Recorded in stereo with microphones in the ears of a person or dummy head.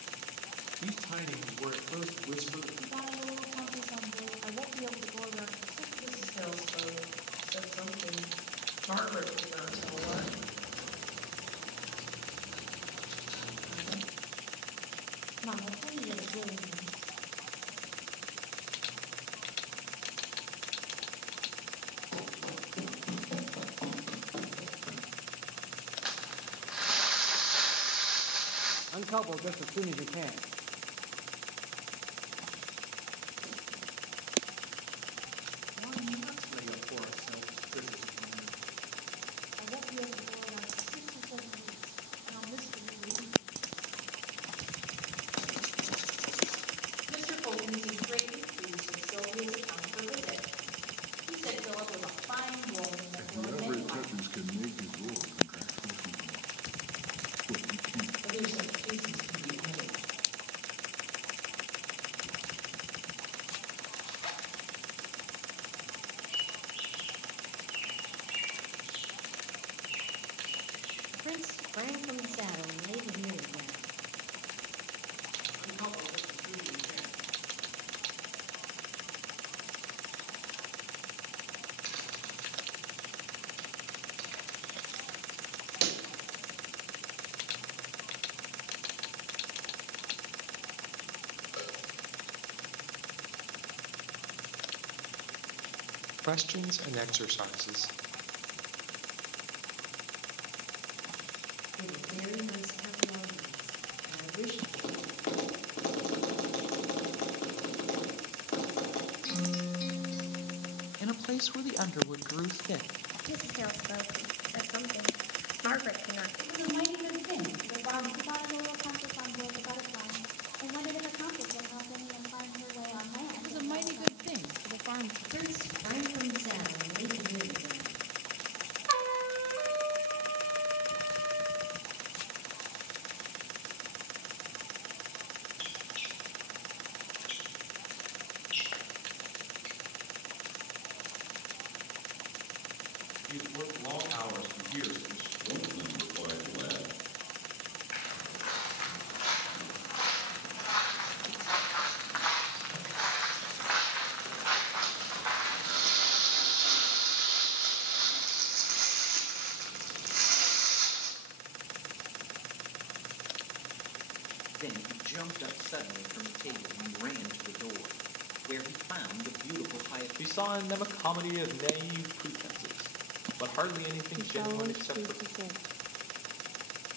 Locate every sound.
0.8 s a man speaking: 40° right (ahead or behind), 1.2 m; by 2.7 s 35° right (ahead or behind), 2.5 m
2.8 s a woman speaking: 35° right (ahead or behind), 1.9 m
4.4 s a woman speaking: 25° right (ahead or behind), 1.5 m
6.0 s a woman speaking: 50° left (ahead or behind), 7.5 m
9.7 s a cupboard door: 85° left, 5 m
15.4 s a woman speaking: 25° left (ahead or behind), 1.9 m
22.1 s running footsteps: 60° left (ahead or behind), 4 m; by 25.1 s 5° right (ahead or behind), 4.5 m
26.1 s crumpling: 5° right (ahead or behind), 1.3 m
28.9 s a man speaking: 25° right (ahead or behind), 0.5 m
35.8 s a man speaking: 80° right, 1.5 m
39.6 s a woman speaking: 40° right (ahead or behind), 2 m
45.4 s writing: 75° left (ahead or behind), 1.0 m
47.1 s a woman speaking: 10° right (ahead or behind), 3.5 m
53.1 s a man speaking: 10° right (ahead or behind), 1.5 m
58.2 s a woman speaking: 30° left (ahead or behind), 6.5 m
64.0 s a zipper: 25° left (ahead or behind), 1.6 m
66.3 s a bird: 5° right (ahead or behind), 4 m
71.1 s a woman speaking: 35° right (ahead or behind), 1.0 m
75.6 s a man speaking: 85° left, 5 m
81.8 s a crack: 55° right (ahead or behind), 3 m
85.8 s a pop: 55° right (ahead or behind), 1.1 m
91.6 s a cowbell: 70° left (ahead or behind), 3.5 m
96.3 s a man speaking: 55° right (ahead or behind), 0.7 m
101.8 s a woman speaking: 50° left (ahead or behind), 2.5 m
104.7 s tapping: 40° left (ahead or behind), 3 m
109.2 s a guitar: 55° left (ahead or behind), 8 m
111.0 s a woman speaking: 70° left (ahead or behind), 0.7 m
113.3 s a woman speaking: 55° left (ahead or behind), 0.8 m
116.4 s a woman speaking: 80° left, 7 m
118.2 s a woman speaking: 20° left (ahead or behind), 1.4 m
123.3 s a woman speaking: 45° right (ahead or behind), 0.6 m
125.2 s a woman speaking: 35° right (ahead or behind), 3 m
128.9 s a trumpet: 75° right (ahead or behind), 2.0 m
135.6 s a squeak: 45° left (ahead or behind), 7.5 m
138.7 s a clap: 40° left (ahead or behind), 1.2 m
143.3 s a man speaking: 20° left (ahead or behind), 6 m
145.4 s a man speaking: 50° left (ahead or behind), 5.5 m
147.9 s footsteps: 45° left (ahead or behind), 4.5 m; by 155.8 s 20° right (ahead or behind), 5 m
154.8 s crumpling: 50° right (ahead or behind), 2.5 m
164.6 s a man speaking: 20° left (ahead or behind), 1.6 m
170.2 s a man speaking: 20° left (ahead or behind), 1.3 m
174.1 s a woman speaking: 25° right (ahead or behind), 0.6 m